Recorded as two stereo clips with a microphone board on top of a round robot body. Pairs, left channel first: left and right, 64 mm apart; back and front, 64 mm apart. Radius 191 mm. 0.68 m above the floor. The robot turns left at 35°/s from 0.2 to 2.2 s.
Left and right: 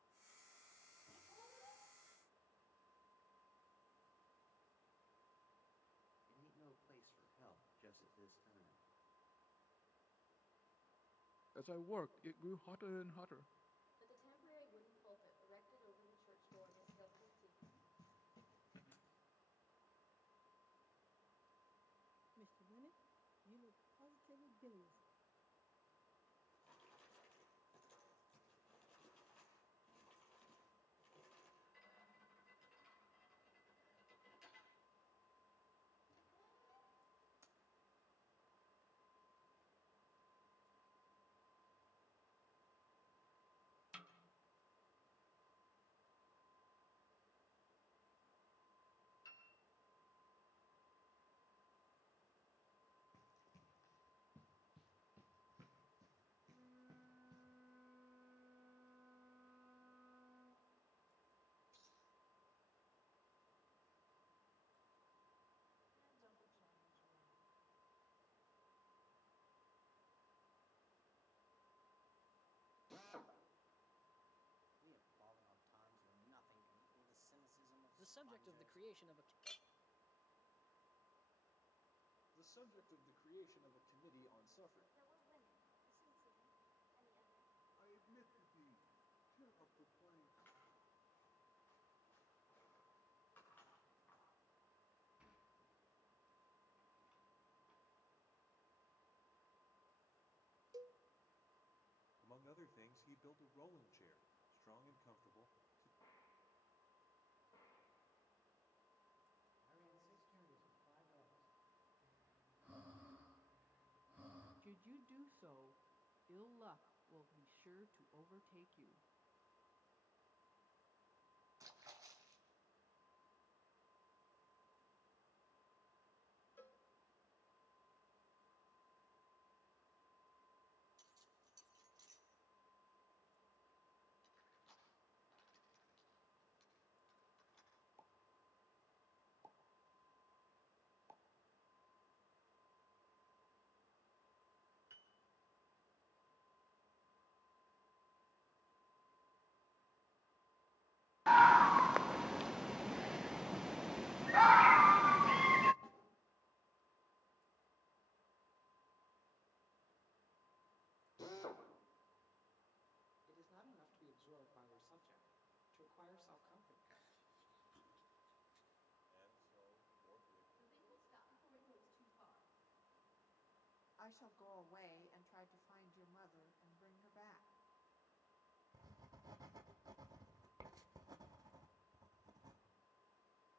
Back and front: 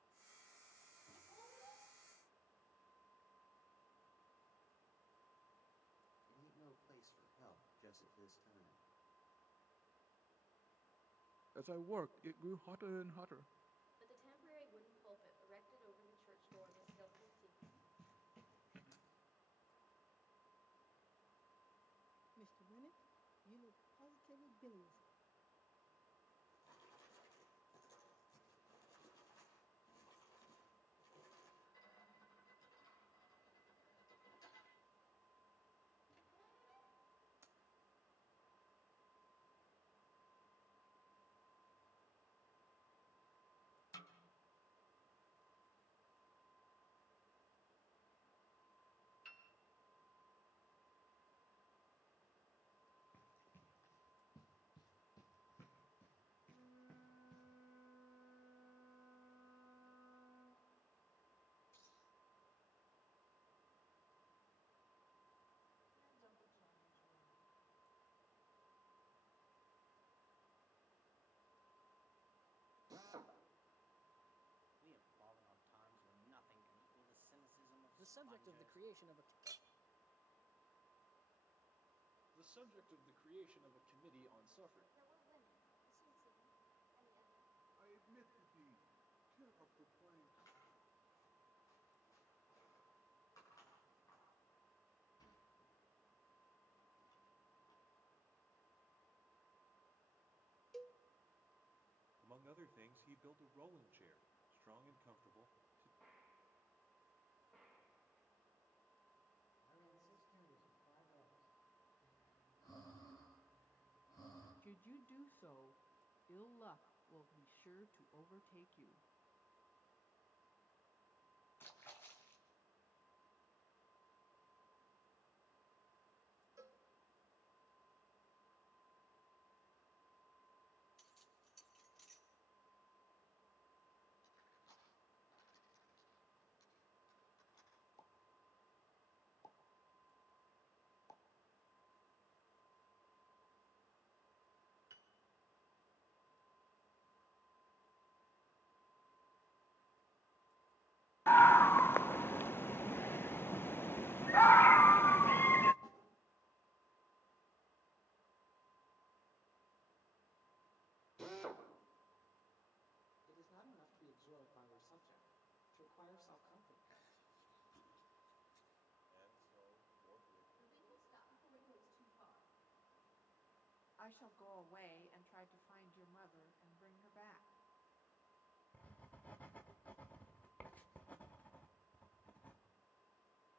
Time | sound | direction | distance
1.1 | a squeak | 175° left | 6 m
6.3 | a man speaking | 150° left | 2.5 m
11.6 | a man speaking | 40° left | 0.6 m
14.0 | a woman speaking | 90° left | 3 m
16.5 | running footsteps | 80° left | 2.5 m
18.9 | keys jangling | 150° left | 2.5 m
22.4 | a man speaking | 115° right | 0.9 m
26.2 | a drawer | 165° left | 7 m
31.6 | a rattle | 170° right | 6.5 m
36.1 | a squeak | 105° left | 6 m
37.4 | keys jangling | 45° right | 1.2 m
43.9 | a snare drum | 160° right | 2 m
49.2 | a piano | 100° left | 4.5 m
53.1 | running footsteps | 115° left | 2 m
56.5 | a flute | 160° right | 4.5 m
61.7 | a dropped coin | 135° right | 8.5 m
65.9 | a woman speaking | 130° right | 7 m
72.9 | a drill | 5° left | 2 m
74.8 | a man speaking | 60° right | 1.6 m
78.0 | a man speaking | 5° right | 0.6 m
79.4 | a clink | 10° left | 0.8 m
82.3 | a man speaking | 75° left | 2.5 m
85.0 | a woman speaking | 35° right | 3 m
87.8 | a man speaking | 75° left | 1.9 m
90.4 | scissors | 150° left | 8.5 m
95.2 | a sliding door | 165° right | 3.5 m
100.7 | a cowbell | 95° right | 0.8 m
102.2 | a man speaking | 55° left | 1.8 m
106.0 | a gunshot | 110° left | 6.5 m
109.6 | a man speaking | 175° right | 5.5 m
112.0 | breathing | 155° right | 6 m
114.6 | a woman speaking | 135° right | 1.2 m
121.6 | a splash | 120° right | 2.0 m
126.6 | a cowbell | 35° left | 1.3 m
131.0 | keys jangling | 95° right | 2.5 m
134.2 | crushing | 170° left | 9 m
138.0 | a pop | 140° right | 1.0 m
144.9 | a piano | 40° right | 0.9 m
151.3 | a scream | 165° right | 0.6 m
155.8 | a snare drum | 175° left | 6.5 m
161.2 | a drill | 100° left | 2.5 m
163.3 | a man speaking | 170° right | 3 m
166.8 | chewing | 170° right | 7.5 m
169.1 | a man speaking | 40° right | 3.5 m
170.6 | a woman speaking | 160° left | 8.5 m
174.0 | a woman speaking | 125° left | 2 m
178.7 | writing | 110° right | 0.9 m